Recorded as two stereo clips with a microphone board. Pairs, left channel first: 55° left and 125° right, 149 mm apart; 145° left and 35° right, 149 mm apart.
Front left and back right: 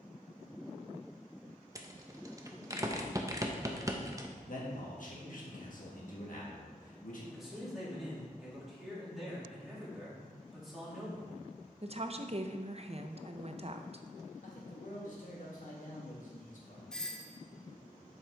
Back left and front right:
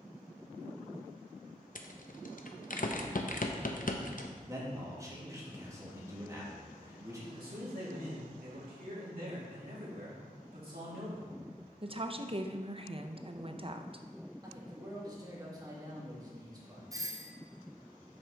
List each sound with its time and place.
1.8 s a rattle: 170° left, 0.6 m
4.5 s a man speaking: 35° left, 1.5 m
7.3 s a man speaking: 35° right, 2.5 m
11.8 s a woman speaking: 85° right, 0.5 m
14.4 s a man speaking: 30° left, 2.0 m
16.9 s a doorbell: 25° right, 0.5 m